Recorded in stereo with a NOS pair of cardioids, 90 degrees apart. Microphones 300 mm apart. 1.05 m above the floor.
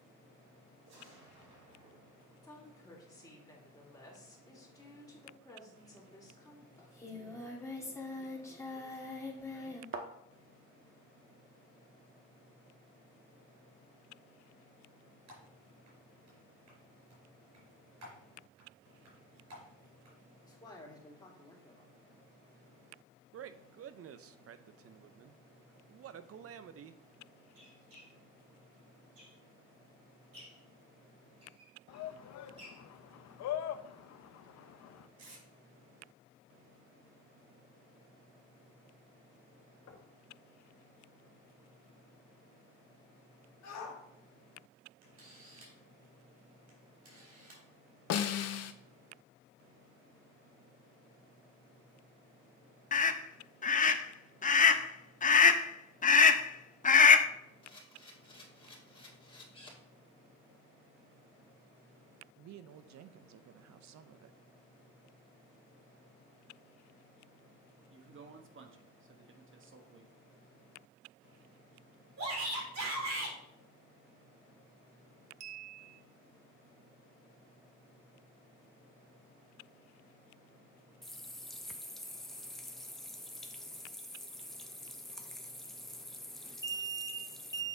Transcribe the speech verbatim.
Some courtesy, nevertheless, is due to the presence of this comfort. You are my sunshine, my... Squire has been talking with her. Great goodness, cried the Tin Woodman. What a calamity! Oh! Me and old Jenkins are going to have some of it. You can go on sponging, said the hypnotist sulkily. What are you doing?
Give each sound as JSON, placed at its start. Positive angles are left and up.
{"t": 0.9, "sound": "an explosion", "azimuth_deg": -65, "distance_m": 3.0}
{"t": 2.4, "sound": "a woman speaking", "azimuth_deg": 10, "distance_m": 2.5}
{"t": 6.8, "sound": "singing", "azimuth_deg": 10, "distance_m": 1.6}
{"t": 9.9, "sound": "a thud", "azimuth_deg": -45, "distance_m": 1.0}
{"t": 15.3, "sound": "typing on a keyboard", "azimuth_deg": -65, "distance_m": 4.0}
{"t": 20.4, "sound": "a man speaking", "azimuth_deg": 15, "distance_m": 2.5}
{"t": 23.3, "sound": "a man speaking", "azimuth_deg": -55, "distance_m": 0.6}
{"t": 27.5, "sound": "a squeak", "azimuth_deg": -55, "distance_m": 3.5}
{"t": 31.9, "sound": "a shout", "azimuth_deg": 65, "distance_m": 0.7}
{"t": 35.2, "sound": "tape being pulled", "azimuth_deg": -65, "distance_m": 4.0}
{"t": 39.9, "sound": "knocking", "azimuth_deg": 55, "distance_m": 1.3}
{"t": 43.6, "sound": "a shout", "azimuth_deg": 65, "distance_m": 1.6}
{"t": 45.0, "sound": "a camera shutter", "azimuth_deg": -60, "distance_m": 3.5}
{"t": 48.1, "sound": "a snare drum", "azimuth_deg": 55, "distance_m": 0.7}
{"t": 52.9, "sound": "a scream", "azimuth_deg": 25, "distance_m": 0.8}
{"t": 57.6, "sound": "a camera shutter", "azimuth_deg": 15, "distance_m": 1.9}
{"t": 62.4, "sound": "a woman speaking", "azimuth_deg": -70, "distance_m": 0.6}
{"t": 67.9, "sound": "a man speaking", "azimuth_deg": -40, "distance_m": 1.2}
{"t": 72.2, "sound": "a shout", "azimuth_deg": -65, "distance_m": 3.5}
{"t": 75.4, "sound": "a clink", "azimuth_deg": -70, "distance_m": 0.6}
{"t": 81.0, "sound": "a running tap", "azimuth_deg": 0, "distance_m": 0.6}
{"t": 86.6, "sound": "an alarm", "azimuth_deg": 15, "distance_m": 1.4}